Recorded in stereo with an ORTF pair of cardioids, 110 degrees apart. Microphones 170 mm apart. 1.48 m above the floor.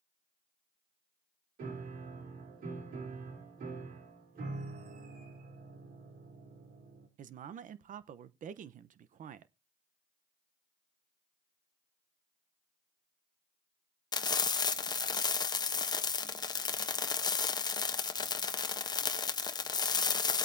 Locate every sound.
1.6 s a piano: 55° right, 3.5 m
7.2 s a man speaking: 55° right, 0.9 m
14.1 s frying: 25° left, 1.0 m